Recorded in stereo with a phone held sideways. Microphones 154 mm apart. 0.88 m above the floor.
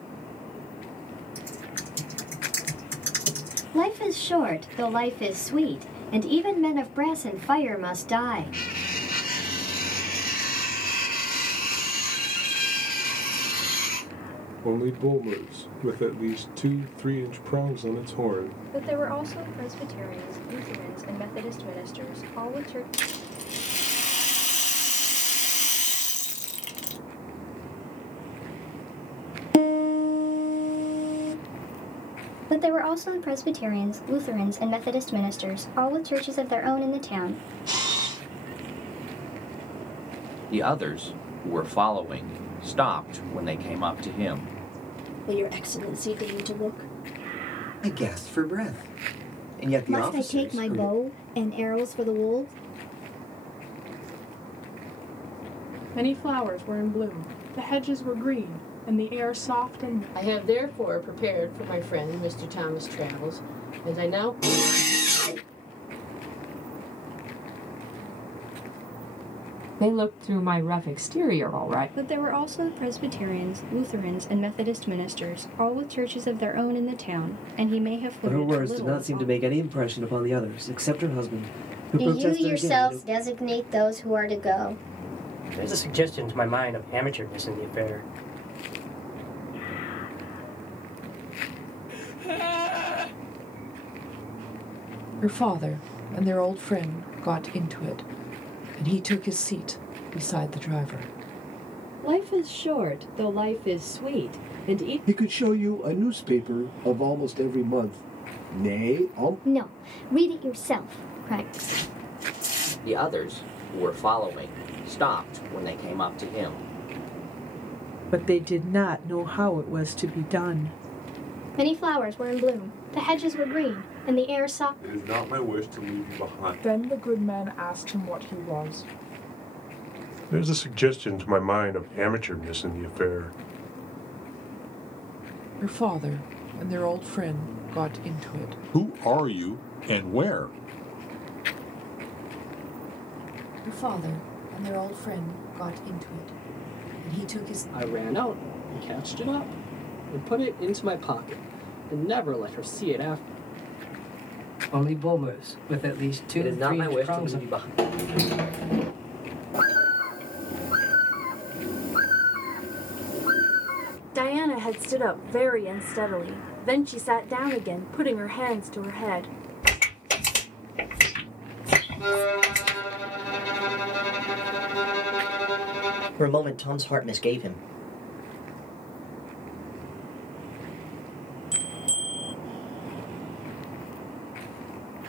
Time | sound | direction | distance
1.4 | typing on a keyboard | 15° left (ahead or behind) | 1.3 m
3.7 | a woman speaking | 10° left (ahead or behind) | 1.8 m
8.5 | cutlery clinking | 80° left | 0.8 m
14.7 | a man speaking | 50° right (ahead or behind) | 0.6 m
18.7 | a woman speaking | 15° left (ahead or behind) | 1.6 m
22.9 | a rattle | 50° left (ahead or behind) | 0.5 m
29.5 | a piano | 55° left (ahead or behind) | 0.5 m
32.5 | a woman speaking | 25° right (ahead or behind) | 1.1 m
37.7 | a camera shutter | 30° right (ahead or behind) | 0.8 m
40.5 | a man speaking | 10° right (ahead or behind) | 0.7 m
45.3 | a woman speaking | 30° left (ahead or behind) | 1.4 m
47.8 | a man speaking | centre (ahead or behind) | 1.5 m
49.9 | a woman speaking | 50° left (ahead or behind) | 0.5 m
56.0 | a woman speaking | 20° left (ahead or behind) | 1.2 m
60.1 | a woman speaking | 25° left (ahead or behind) | 1.4 m
64.4 | a zipper | 20° left (ahead or behind) | 1.2 m
69.8 | a woman speaking | 15° right (ahead or behind) | 0.7 m
72.0 | a woman speaking | 55° right (ahead or behind) | 0.6 m
78.2 | a man speaking | 10° right (ahead or behind) | 0.9 m
82.0 | a woman speaking | 5° right (ahead or behind) | 1.4 m
85.6 | a man speaking | 25° left (ahead or behind) | 1.2 m
91.9 | a gasp | 70° left (ahead or behind) | 0.9 m
95.2 | a woman speaking | 5° left (ahead or behind) | 0.6 m
102.0 | a woman speaking | 40° right (ahead or behind) | 0.5 m
105.1 | a man speaking | 55° right (ahead or behind) | 1.1 m
109.5 | a woman speaking | centre (ahead or behind) | 1.0 m
111.5 | tearing paper | 60° left (ahead or behind) | 1.8 m
112.8 | a man speaking | 25° left (ahead or behind) | 0.8 m
118.1 | a woman speaking | 15° right (ahead or behind) | 0.6 m
121.6 | a woman speaking | 5° right (ahead or behind) | 1.1 m
124.8 | a man speaking | 25° right (ahead or behind) | 1.3 m
126.6 | a woman speaking | 10° left (ahead or behind) | 0.6 m
130.3 | a man speaking | 5° left (ahead or behind) | 0.7 m
135.6 | a woman speaking | 5° right (ahead or behind) | 0.5 m
138.7 | a man speaking | 40° left (ahead or behind) | 0.5 m
143.7 | a woman speaking | 25° left (ahead or behind) | 1.6 m
147.7 | a man speaking | 30° left (ahead or behind) | 1.0 m
154.7 | a man speaking | 10° left (ahead or behind) | 1.7 m
156.4 | a man speaking | 15° left (ahead or behind) | 1.4 m
157.8 | footsteps | 15° left (ahead or behind) | 0.9 m
159.5 | a bird | 70° left (ahead or behind) | 0.6 m
164.2 | a woman speaking | 15° left (ahead or behind) | 0.7 m
169.6 | a pop | 55° left (ahead or behind) | 1.6 m
172.0 | a violin | 15° left (ahead or behind) | 1.4 m
176.2 | a man speaking | 60° left (ahead or behind) | 1.0 m
181.5 | a bell | 5° right (ahead or behind) | 0.8 m